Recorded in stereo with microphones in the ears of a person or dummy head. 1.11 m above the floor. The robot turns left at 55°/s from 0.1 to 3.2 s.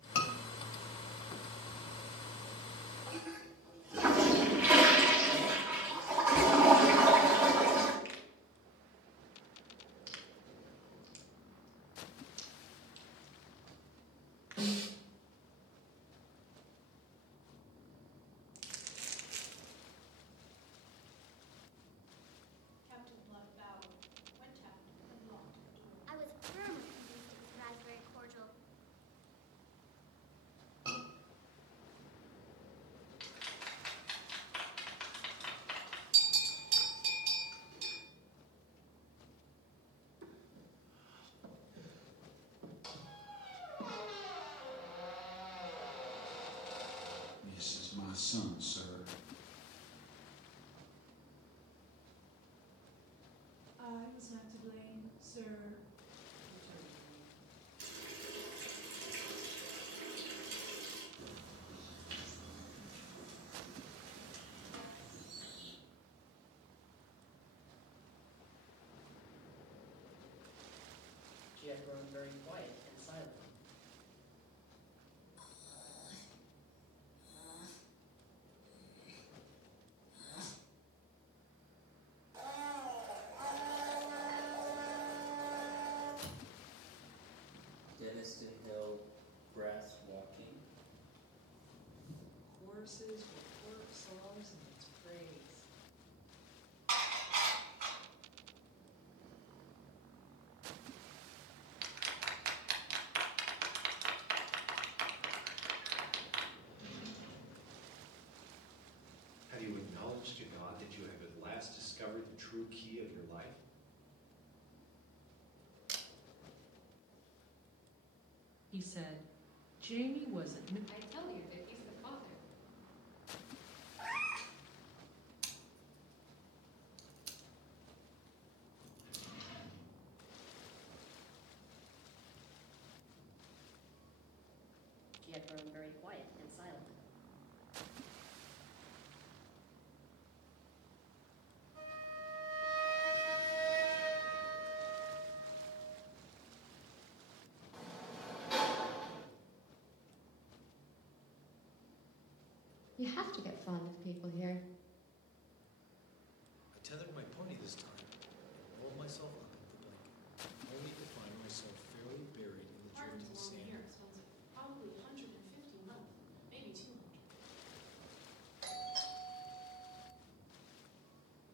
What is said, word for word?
My son, sir. I was not to blame, sir. She had grown very quiet and silent. Denniston Hill brass walking. Horses report songs and its praise. Have you acknowledged to God that you have at last discovered the true key of your life? He said, Jamie wasn't. I tell you that he's the father. She had grown very quiet and silent. You have to get fond of people here. I tethered my pony this time and rolled myself up in the blanket, only to find myself fairly buried in the drifting sand. Here expensive. Probably one hundred fifty a month, maybe two hundred.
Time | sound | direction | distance
0.1 | a scream | 60° left (ahead or behind) | 1.4 m
1.7 | a toilet flushing | 90° right | 0.8 m
8.1 | a pop | 10° right (ahead or behind) | 1.1 m
14.6 | a snare drum | 30° right (ahead or behind) | 3.5 m
18.6 | crumpling | 50° right (ahead or behind) | 0.9 m
22.9 | a woman speaking | 40° right (ahead or behind) | 3 m
26.1 | a woman speaking | 75° right (ahead or behind) | 0.7 m
30.9 | a scream | 30° right (ahead or behind) | 3 m
33.2 | a clap | 5° left (ahead or behind) | 3 m
36.1 | a bell | 75° right (ahead or behind) | 3 m
40.2 | breathing | 65° right (ahead or behind) | 1.2 m
42.8 | a squeak | 5° left (ahead or behind) | 1.8 m
47.4 | a man speaking | 30° left (ahead or behind) | 1.7 m
53.8 | a woman speaking | 75° right (ahead or behind) | 1.4 m
57.8 | a running tap | 65° right (ahead or behind) | 4 m
61.2 | a bird | 80° right | 3.5 m
64.7 | a snare drum | 50° right (ahead or behind) | 1.0 m
71.6 | a woman speaking | 10° left (ahead or behind) | 3.5 m
75.4 | breathing | 70° left (ahead or behind) | 2 m
82.3 | a blender | 20° right (ahead or behind) | 1.8 m
86.2 | a thud | 85° right | 4 m
87.5 | footsteps | 55° right (ahead or behind) | 3.5 m
92.3 | a woman speaking | centre (ahead or behind) | 3 m
96.9 | dishes clattering | 45° right (ahead or behind) | 2.5 m
101.8 | a clap | 55° right (ahead or behind) | 1.1 m
106.6 | a drawer | 70° right (ahead or behind) | 2.5 m
109.5 | a man speaking | 50° right (ahead or behind) | 4 m
115.9 | a camera shutter | 50° right (ahead or behind) | 0.8 m
118.7 | a woman speaking | 10° right (ahead or behind) | 1.1 m
120.9 | a woman speaking | 25° left (ahead or behind) | 2.5 m
124.0 | a cat meowing | 5° left (ahead or behind) | 0.5 m
125.4 | scissors | 60° right (ahead or behind) | 1.0 m
129.0 | a drawer | 20° left (ahead or behind) | 1.9 m
135.2 | a woman speaking | 10° right (ahead or behind) | 1.3 m
141.8 | a flute | 70° right (ahead or behind) | 4 m
147.7 | a sliding door | centre (ahead or behind) | 0.9 m
153.0 | a woman speaking | 15° left (ahead or behind) | 1.0 m
156.7 | a man speaking | 75° left (ahead or behind) | 1.0 m
162.8 | a woman speaking | 80° right | 4 m
168.6 | a doorbell | 60° right (ahead or behind) | 1.6 m